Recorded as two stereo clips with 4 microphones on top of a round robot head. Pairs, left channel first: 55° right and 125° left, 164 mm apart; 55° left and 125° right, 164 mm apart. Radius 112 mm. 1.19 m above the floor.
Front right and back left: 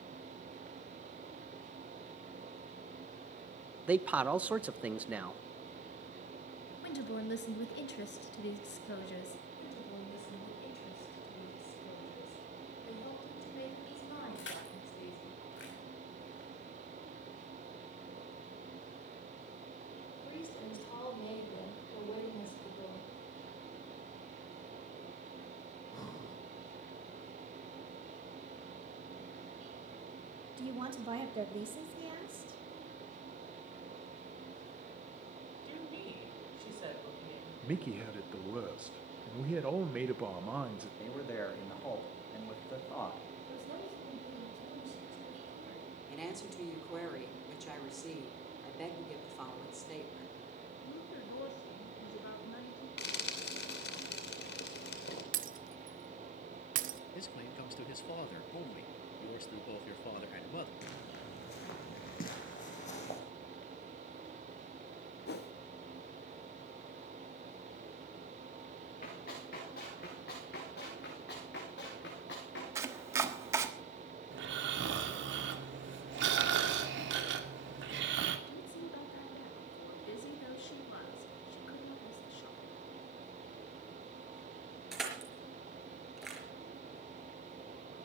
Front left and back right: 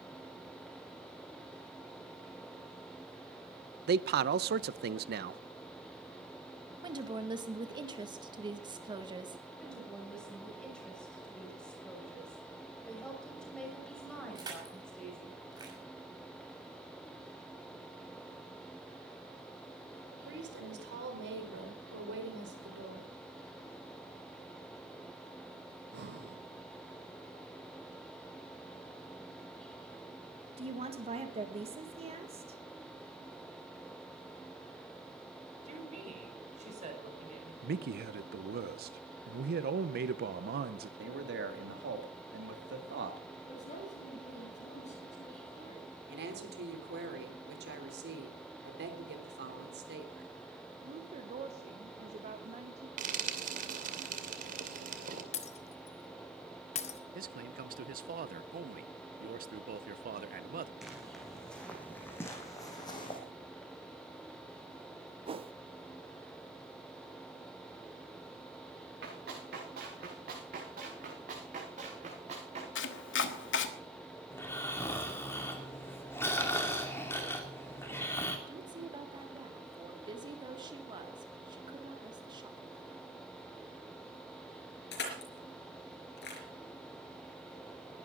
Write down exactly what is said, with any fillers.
They pot all sorts of things now. Winterborn listened with interest to these disclosures. Winterborn listened with interest to these disclosures. They helped him to make up his mind about next season. The priest and his tall maid were waiting us at the door. Do you want to buy up their leases? He asked. Mickey had it the worst, and we had all made up our minds that they were there in the hall, and with the thought. In answer to your query, which I received, I beg to give the following statement. Luther Dorsey is about nineteen. His claim comes to his father only, yours through both your father and mother.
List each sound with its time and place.
3.9 s a man speaking: 155° right, 0.6 m
6.8 s a woman speaking: 60° right, 2.0 m
9.6 s a woman speaking: 30° right, 6.5 m
14.3 s crushing: 55° right, 6 m
20.1 s a woman speaking: 115° right, 5 m
25.7 s breathing: 125° right, 2 m
30.6 s a woman speaking: 175° right, 1.8 m
35.6 s a woman speaking: 175° right, 5 m
37.6 s a man speaking: 155° right, 0.7 m
41.0 s a man speaking: 135° right, 2.5 m
43.5 s a woman speaking: 105° left, 7.5 m
46.1 s a woman speaking: 145° right, 3.5 m
50.8 s a woman speaking: 70° right, 1.1 m
53.0 s frying: 80° right, 2.5 m
55.3 s breaking glass: 100° left, 0.5 m
57.1 s a man speaking: 90° right, 0.9 m
60.8 s footsteps: 35° right, 3.5 m; by 63.2 s 5° right, 2.5 m
65.3 s a whoosh: 65° right, 0.6 m
69.0 s running footsteps: 95° right, 9 m; by 72.7 s 70° right, 8.5 m
72.8 s chopping: 50° left, 1.3 m
74.3 s snoring: 135° left, 2.5 m
78.5 s a woman speaking: 60° right, 2.5 m
84.9 s crushing: 35° left, 4.5 m